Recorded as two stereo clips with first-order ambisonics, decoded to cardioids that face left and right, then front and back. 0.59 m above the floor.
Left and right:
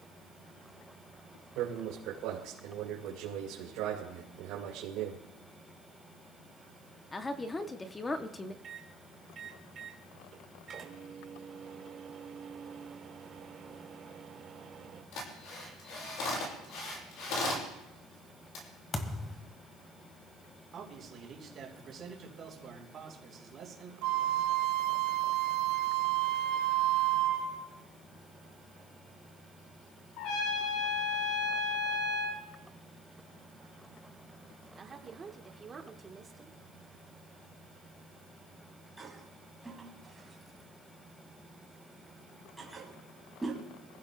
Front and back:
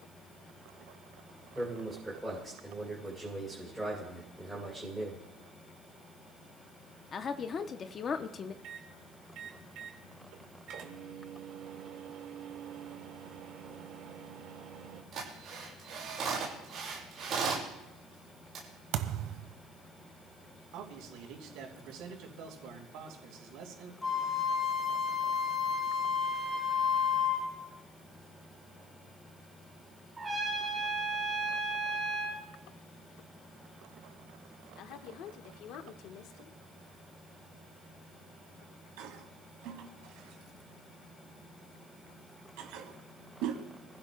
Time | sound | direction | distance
1.6 | a man speaking | 95° right | 2.5 m
7.1 | a woman speaking | 30° left | 0.6 m
8.6 | a microwave | 150° right | 1.6 m
15.1 | a drill | 120° left | 7 m
18.9 | a thud | 165° left | 1.1 m
20.7 | a man speaking | 150° right | 4 m
24.0 | a flute | 80° right | 2.5 m
30.2 | a trumpet | 105° left | 2.5 m
34.8 | a woman speaking | 20° right | 1.1 m
39.0 | a toilet flushing | 175° right | 2.5 m